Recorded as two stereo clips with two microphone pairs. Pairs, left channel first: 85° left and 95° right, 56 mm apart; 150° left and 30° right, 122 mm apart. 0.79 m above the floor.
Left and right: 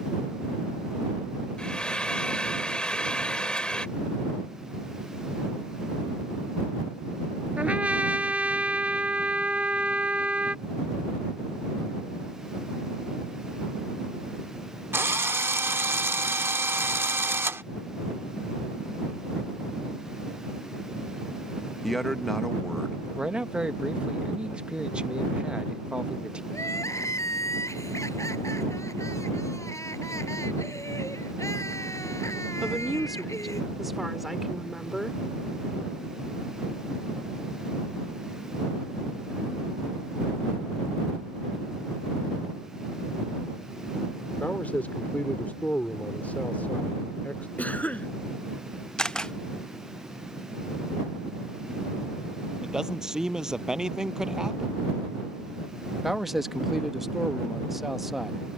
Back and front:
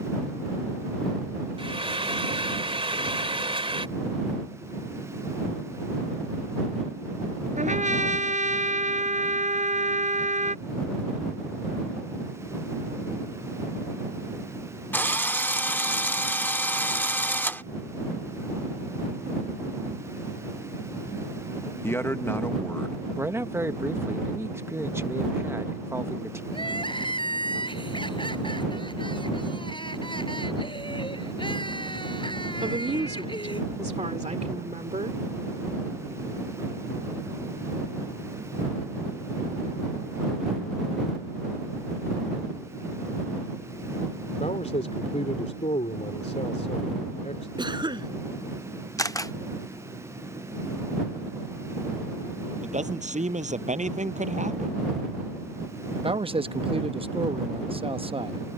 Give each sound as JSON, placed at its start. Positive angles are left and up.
{"t": 1.6, "sound": "frying", "azimuth_deg": 15}
{"t": 7.6, "sound": "a trumpet", "azimuth_deg": -30}
{"t": 14.9, "sound": "a drill", "azimuth_deg": -135}
{"t": 21.8, "sound": "a man speaking", "azimuth_deg": 165}
{"t": 23.1, "sound": "a man speaking", "azimuth_deg": -55}
{"t": 26.5, "sound": "crying", "azimuth_deg": 105}
{"t": 32.6, "sound": "a woman speaking", "azimuth_deg": -10}
{"t": 44.4, "sound": "a man speaking", "azimuth_deg": 140}
{"t": 47.6, "sound": "a cough", "azimuth_deg": 25}
{"t": 49.0, "sound": "a camera shutter", "azimuth_deg": 140}
{"t": 52.6, "sound": "a man speaking", "azimuth_deg": -15}
{"t": 56.0, "sound": "a man speaking", "azimuth_deg": -10}